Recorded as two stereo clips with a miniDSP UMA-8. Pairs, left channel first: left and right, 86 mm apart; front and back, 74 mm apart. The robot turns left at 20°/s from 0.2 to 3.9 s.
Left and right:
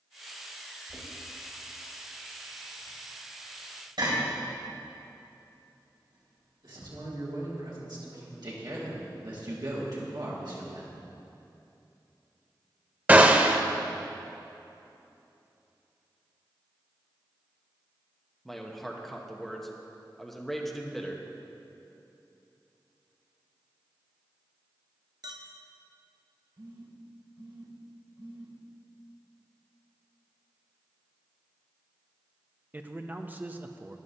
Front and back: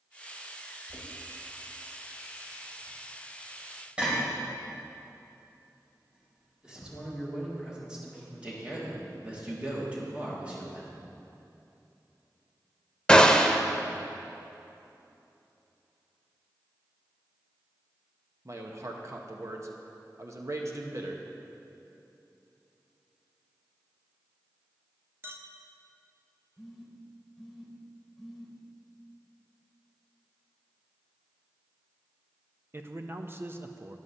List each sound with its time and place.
0.9 s knocking: 45° right, 3 m; by 6.8 s 105° right, 3 m
6.6 s a man speaking: 105° right, 2 m
8.4 s a man speaking: 110° right, 1.7 m
13.1 s a gunshot: 60° right, 0.6 m
18.4 s a man speaking: 175° left, 0.9 m
25.2 s a clink: 125° right, 0.7 m
26.6 s a phone buzzing: 95° right, 1.2 m
32.7 s a man speaking: 145° right, 0.6 m